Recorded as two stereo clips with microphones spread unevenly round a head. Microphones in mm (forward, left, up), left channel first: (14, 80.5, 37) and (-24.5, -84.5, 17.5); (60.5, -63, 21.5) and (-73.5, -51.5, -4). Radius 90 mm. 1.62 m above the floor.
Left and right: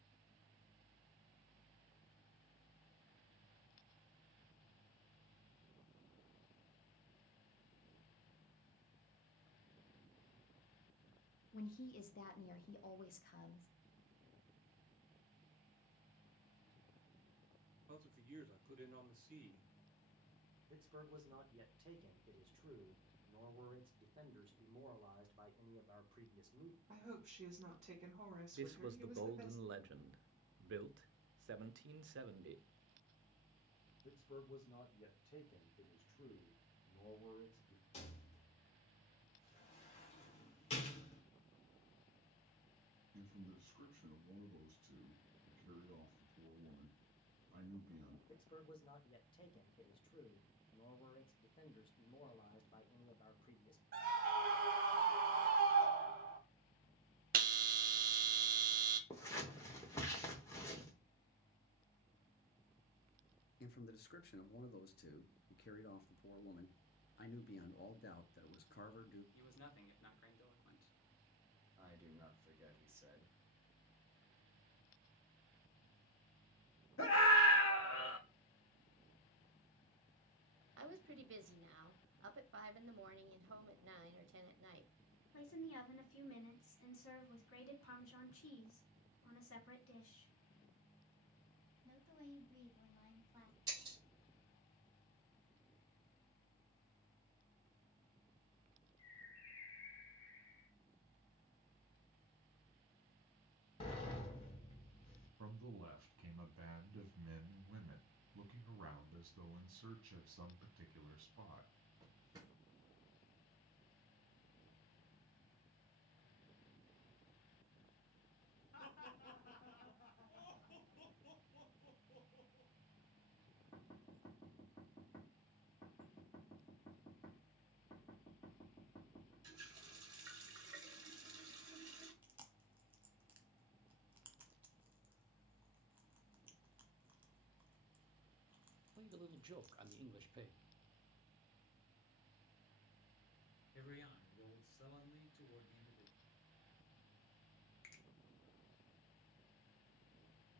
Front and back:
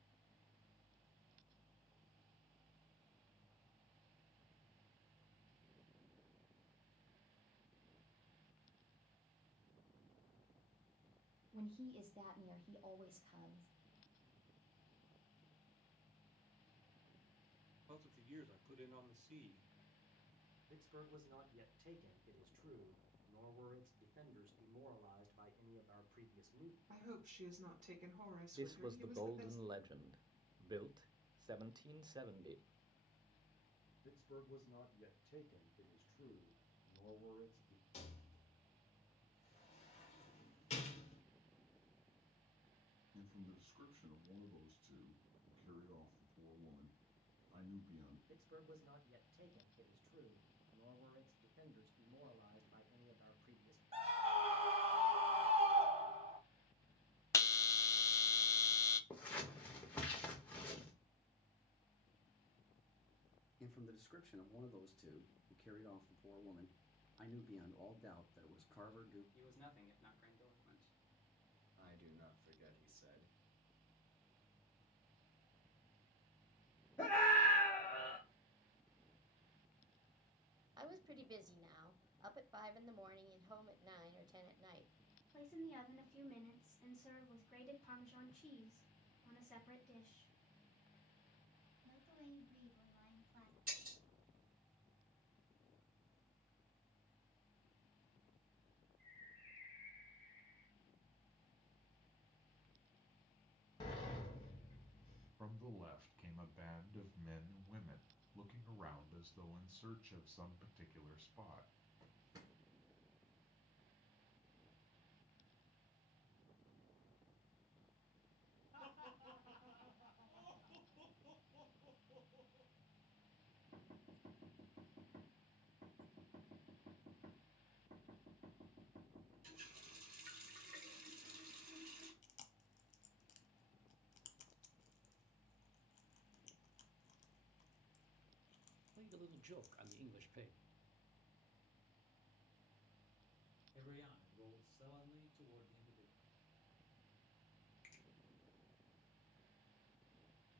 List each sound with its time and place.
11.5 s a woman speaking: 110° left, 0.6 m
17.9 s a man speaking: 145° right, 1.2 m
20.7 s a man speaking: 165° right, 1.2 m
26.9 s a woman speaking: 160° right, 1.6 m
28.6 s a man speaking: 125° right, 0.5 m
34.0 s a man speaking: 15° left, 1.1 m
37.9 s a rattle: 30° left, 0.8 m
43.1 s a man speaking: 135° right, 1.6 m
48.3 s a man speaking: 135° left, 0.8 m
53.9 s a scream: 140° right, 1.5 m
57.3 s a bell: 65° right, 0.5 m
59.1 s scissors: 35° left, 0.9 m
63.6 s a man speaking: 75° left, 0.6 m
69.3 s a man speaking: 80° left, 1.4 m
71.8 s a man speaking: straight behind, 1.2 m
77.0 s a scream: 75° left, 1.6 m
80.8 s a woman speaking: 120° right, 0.8 m
85.3 s a woman speaking: 80° left, 1.8 m
91.8 s a woman speaking: 175° right, 2.5 m
93.7 s breaking glass: 175° right, 2.5 m
99.0 s a bird: 70° left, 0.9 m
103.8 s a sliding door: 35° left, 1.1 m
105.4 s a man speaking: 105° right, 0.8 m
112.0 s a drawer: 150° right, 0.9 m
118.7 s laughter: 120° left, 1.1 m
123.7 s knocking: 140° left, 1.2 m
129.4 s a running tap: 175° right, 2.5 m
132.2 s chewing: 20° right, 0.6 m
139.0 s a man speaking: 165° right, 0.5 m
143.7 s a man speaking: 105° left, 1.3 m
147.8 s a finger snap: 45° left, 0.9 m